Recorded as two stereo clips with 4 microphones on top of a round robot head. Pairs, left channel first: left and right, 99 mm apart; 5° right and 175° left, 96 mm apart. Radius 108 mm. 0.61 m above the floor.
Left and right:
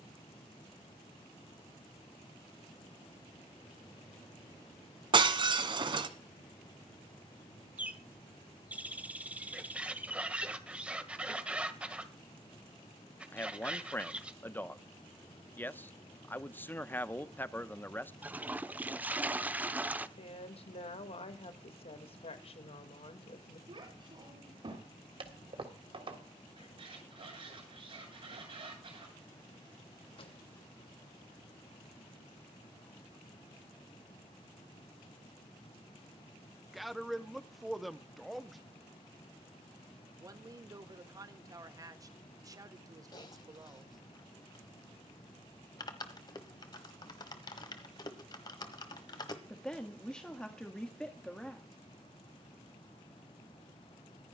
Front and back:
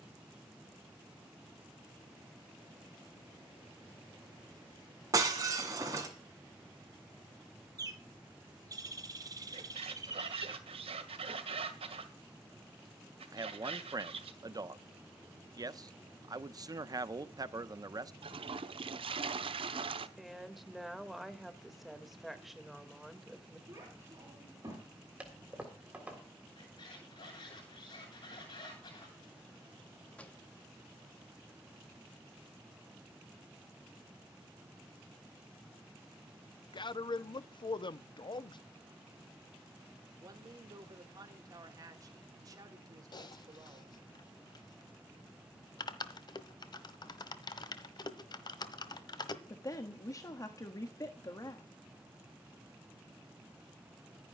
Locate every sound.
5.1 s breaking glass: 125° right, 1.6 m
7.8 s a bird: 160° right, 1.6 m
9.5 s a squeak: 170° right, 1.9 m
13.3 s a man speaking: 155° left, 1.0 m
18.2 s a toilet flushing: 165° right, 1.0 m
20.2 s a woman speaking: 85° left, 2 m
23.7 s a child speaking: 125° right, 8.5 m
25.2 s a toilet flushing: 110° right, 3 m
26.6 s a squeak: 55° right, 8 m
30.2 s a pop: 70° left, 2.5 m
36.7 s a man speaking: straight ahead, 0.8 m
40.2 s a woman speaking: 140° right, 1.9 m
43.1 s typing on a keyboard: 35° left, 1.2 m
49.5 s a woman speaking: 15° left, 1.4 m